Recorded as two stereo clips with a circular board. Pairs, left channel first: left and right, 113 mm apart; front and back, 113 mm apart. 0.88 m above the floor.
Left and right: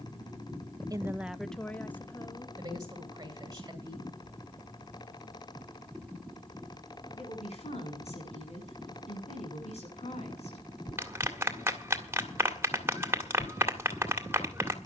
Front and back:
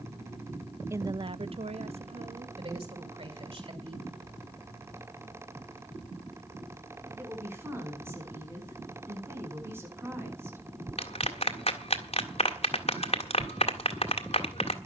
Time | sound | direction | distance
0.9 | a woman speaking | 125° right | 0.5 m
2.6 | a woman speaking | 150° right | 6 m
7.2 | a woman speaking | 110° left | 8 m
11.0 | a clap | 20° right | 2 m